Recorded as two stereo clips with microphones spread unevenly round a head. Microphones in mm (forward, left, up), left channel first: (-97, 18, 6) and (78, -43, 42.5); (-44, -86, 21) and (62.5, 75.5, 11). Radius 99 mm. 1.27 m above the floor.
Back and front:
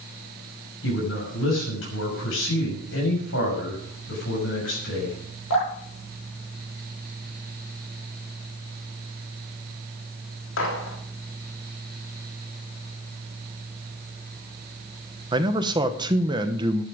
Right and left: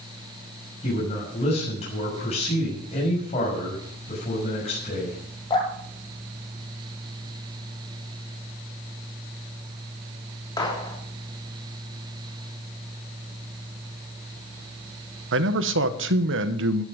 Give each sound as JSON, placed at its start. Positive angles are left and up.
{"t": 0.8, "sound": "a man speaking", "azimuth_deg": 175, "distance_m": 6.5}
{"t": 5.5, "sound": "dripping", "azimuth_deg": 170, "distance_m": 10.0}
{"t": 10.6, "sound": "a gunshot", "azimuth_deg": 165, "distance_m": 3.0}
{"t": 15.3, "sound": "a man speaking", "azimuth_deg": 50, "distance_m": 1.2}